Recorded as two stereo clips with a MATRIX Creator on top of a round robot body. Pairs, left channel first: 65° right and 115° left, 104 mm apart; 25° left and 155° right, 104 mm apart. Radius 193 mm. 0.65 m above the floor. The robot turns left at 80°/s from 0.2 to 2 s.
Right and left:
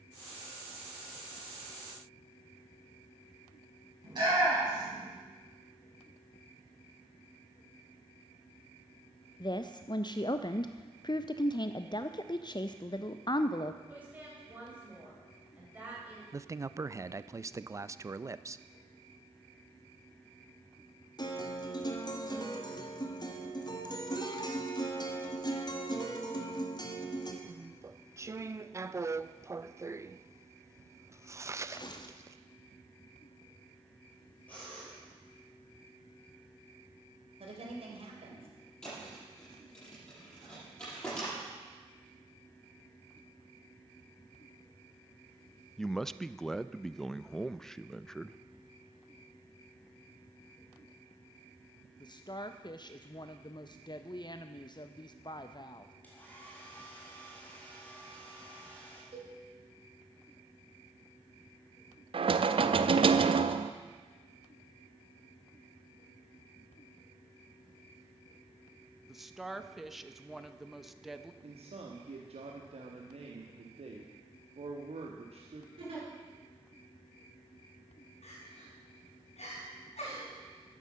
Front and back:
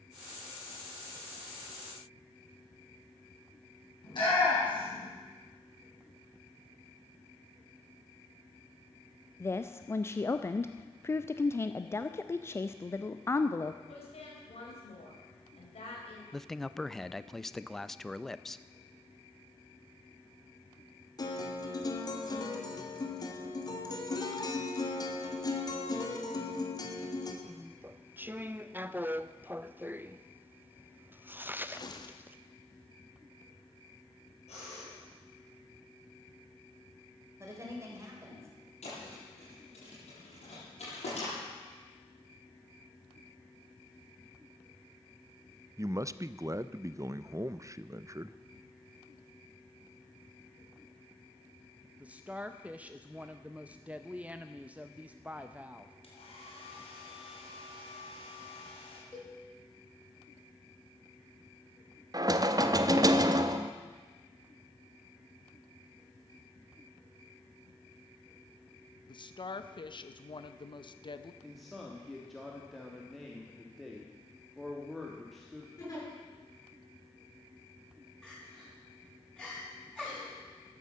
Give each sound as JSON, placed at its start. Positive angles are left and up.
{"t": 4.0, "sound": "a shout", "azimuth_deg": 65, "distance_m": 7.0}
{"t": 9.4, "sound": "a woman speaking", "azimuth_deg": -35, "distance_m": 0.6}
{"t": 13.9, "sound": "a woman speaking", "azimuth_deg": 40, "distance_m": 5.0}
{"t": 16.3, "sound": "a man speaking", "azimuth_deg": 105, "distance_m": 0.6}
{"t": 21.2, "sound": "a guitar", "azimuth_deg": -25, "distance_m": 1.8}
{"t": 27.4, "sound": "chewing", "azimuth_deg": 145, "distance_m": 0.6}
{"t": 31.6, "sound": "tearing paper", "azimuth_deg": -25, "distance_m": 1.3}
{"t": 34.5, "sound": "breathing", "azimuth_deg": 10, "distance_m": 8.0}
{"t": 37.4, "sound": "a woman speaking", "azimuth_deg": 140, "distance_m": 3.5}
{"t": 38.8, "sound": "a thud", "azimuth_deg": 15, "distance_m": 8.5}
{"t": 45.8, "sound": "a man speaking", "azimuth_deg": -150, "distance_m": 0.6}
{"t": 52.0, "sound": "a woman speaking", "azimuth_deg": -85, "distance_m": 0.7}
{"t": 56.0, "sound": "a hair dryer", "azimuth_deg": 10, "distance_m": 3.0}
{"t": 59.1, "sound": "a cowbell", "azimuth_deg": 85, "distance_m": 6.0}
{"t": 62.1, "sound": "knocking", "azimuth_deg": 150, "distance_m": 0.6}
{"t": 69.1, "sound": "a woman speaking", "azimuth_deg": 25, "distance_m": 1.0}
{"t": 71.4, "sound": "a man speaking", "azimuth_deg": 110, "distance_m": 1.4}
{"t": 75.8, "sound": "a giggle", "azimuth_deg": 80, "distance_m": 8.0}
{"t": 78.2, "sound": "crying", "azimuth_deg": -65, "distance_m": 5.5}